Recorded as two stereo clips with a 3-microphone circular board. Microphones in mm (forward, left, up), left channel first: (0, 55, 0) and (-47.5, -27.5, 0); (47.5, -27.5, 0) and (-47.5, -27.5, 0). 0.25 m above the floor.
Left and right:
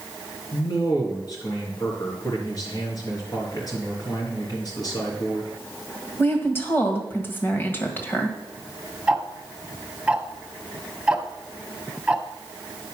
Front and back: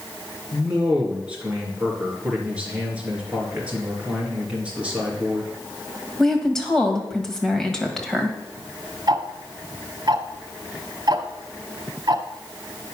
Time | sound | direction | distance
0.5 | a man speaking | 105° left | 3.5 m
6.2 | a woman speaking | 75° left | 1.6 m
9.1 | ticking | 165° left | 1.0 m